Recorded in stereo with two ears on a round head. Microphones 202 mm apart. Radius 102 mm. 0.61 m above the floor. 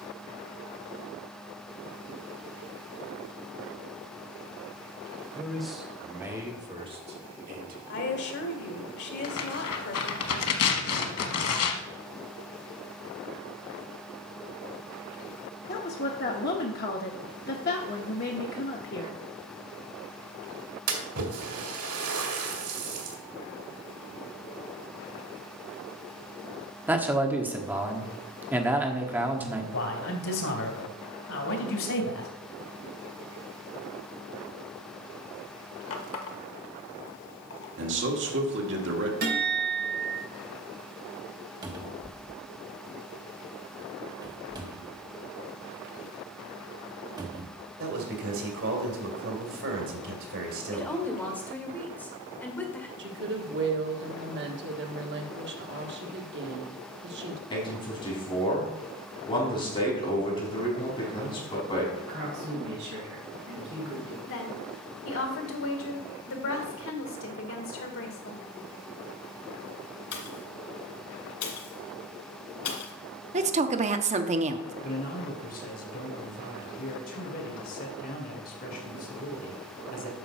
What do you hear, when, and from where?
5.3 s a man speaking: 5° left (ahead or behind), 2.5 m; by 7.8 s 40° right (ahead or behind), 2 m
7.9 s a woman speaking: 50° left (ahead or behind), 1.7 m
9.2 s tearing paper: 70° left (ahead or behind), 1.2 m
15.7 s a woman speaking: 45° left (ahead or behind), 0.9 m
20.9 s a splash: 70° right (ahead or behind), 1.9 m
26.9 s a man speaking: 10° right (ahead or behind), 1.2 m
29.7 s a man speaking: 60° left (ahead or behind), 2.5 m
35.9 s a running tap: 70° left (ahead or behind), 1.6 m
37.8 s a man speaking: 55° right (ahead or behind), 1.9 m
39.2 s a guitar: 45° right (ahead or behind), 3 m
41.6 s a cupboard door: 20° right (ahead or behind), 1.0 m
47.8 s a man speaking: 60° right (ahead or behind), 2.5 m
50.7 s a woman speaking: 10° left (ahead or behind), 1.8 m
53.0 s a woman speaking: 50° right (ahead or behind), 1.4 m
57.5 s a man speaking: 25° left (ahead or behind), 4.5 m
62.0 s a man speaking: 50° right (ahead or behind), 4 m
64.2 s a woman speaking: 65° left (ahead or behind), 2 m
70.1 s a pop: 70° left (ahead or behind), 2 m
73.3 s a man speaking: 30° right (ahead or behind), 0.8 m
74.8 s a man speaking: 40° left (ahead or behind), 2.5 m